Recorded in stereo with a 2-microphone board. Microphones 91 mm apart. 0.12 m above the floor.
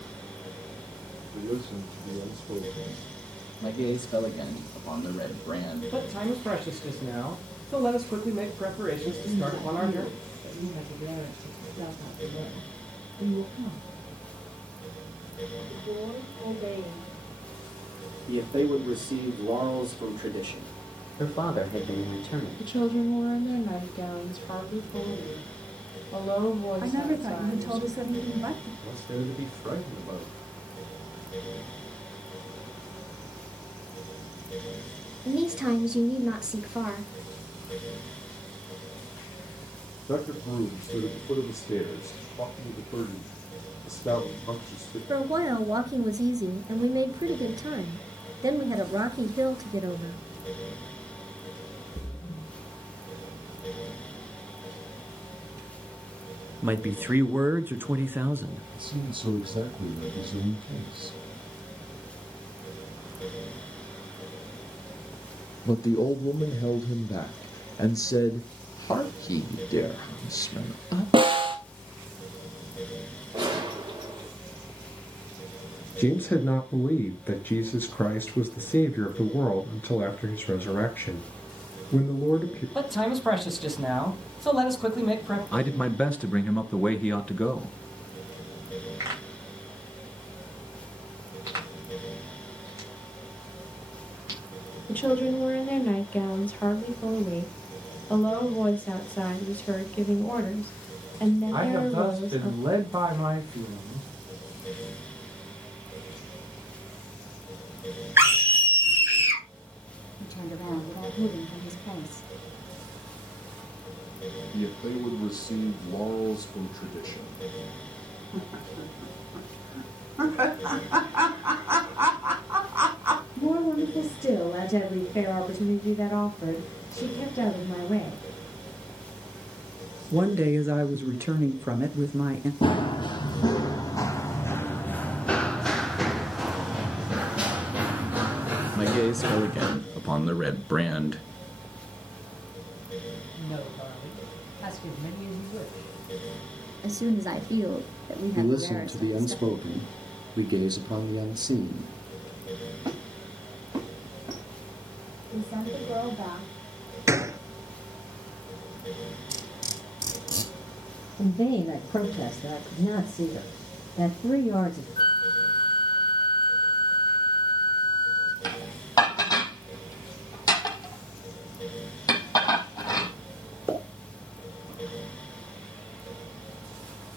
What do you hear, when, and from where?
1.3 s a man speaking: 55° right (ahead or behind), 9 m
3.6 s a man speaking: 65° left (ahead or behind), 4.5 m
5.9 s a man speaking: centre (ahead or behind), 2.5 m
9.0 s a woman speaking: 65° right (ahead or behind), 7.5 m
15.7 s a woman speaking: 60° right (ahead or behind), 8 m
18.3 s a man speaking: 50° right (ahead or behind), 9.5 m
21.2 s a man speaking: 55° left (ahead or behind), 4.5 m
22.6 s a woman speaking: 60° left (ahead or behind), 4.5 m
26.8 s a woman speaking: 35° right (ahead or behind), 2.0 m
28.8 s a man speaking: 30° right (ahead or behind), 5 m
35.2 s a woman speaking: 10° right (ahead or behind), 2.5 m
40.1 s a man speaking: 35° left (ahead or behind), 3 m
45.1 s a woman speaking: 45° right (ahead or behind), 1.8 m
52.0 s a splash: 35° left (ahead or behind), 3.5 m
56.6 s a man speaking: 25° right (ahead or behind), 1.2 m
58.7 s a man speaking: 65° right (ahead or behind), 5.5 m
65.7 s a man speaking: 40° left (ahead or behind), 1.7 m
71.1 s a snare drum: 70° right (ahead or behind), 2.5 m
73.3 s a gunshot: 50° right (ahead or behind), 9.5 m
76.0 s a man speaking: 20° left (ahead or behind), 2 m
82.8 s a man speaking: centre (ahead or behind), 5 m
85.5 s a man speaking: 15° left (ahead or behind), 1.3 m
89.0 s a pop: 35° right (ahead or behind), 9 m
94.9 s a woman speaking: 20° left (ahead or behind), 3 m
101.5 s a man speaking: 40° right (ahead or behind), 7.5 m
108.2 s a scream: 25° right (ahead or behind), 7.5 m
110.2 s a woman speaking: 45° left (ahead or behind), 3.5 m
114.5 s a man speaking: 45° left (ahead or behind), 3.5 m
118.3 s laughter: 25° right (ahead or behind), 7.5 m
123.4 s a woman speaking: 35° left (ahead or behind), 3 m
130.1 s a woman speaking: 25° right (ahead or behind), 2 m
132.6 s running footsteps: 65° left (ahead or behind), 2 m; by 139.7 s 25° right (ahead or behind), 4.5 m
138.8 s a man speaking: centre (ahead or behind), 1.1 m
143.4 s a woman speaking: 50° left (ahead or behind), 4.5 m
146.8 s a woman speaking: 40° right (ahead or behind), 1.5 m
148.3 s a man speaking: 50° right (ahead or behind), 2.5 m
152.8 s a squeak: 40° right (ahead or behind), 9.5 m
155.3 s a woman speaking: 35° right (ahead or behind), 9 m
157.1 s a gunshot: 35° right (ahead or behind), 0.6 m
159.3 s cutlery clinking: 40° left (ahead or behind), 2.5 m
161.2 s a woman speaking: 50° left (ahead or behind), 2.5 m
165.0 s a flute: 65° left (ahead or behind), 0.8 m
168.4 s dishes clattering: 45° left (ahead or behind), 2.5 m
173.7 s a pop: 25° right (ahead or behind), 1.9 m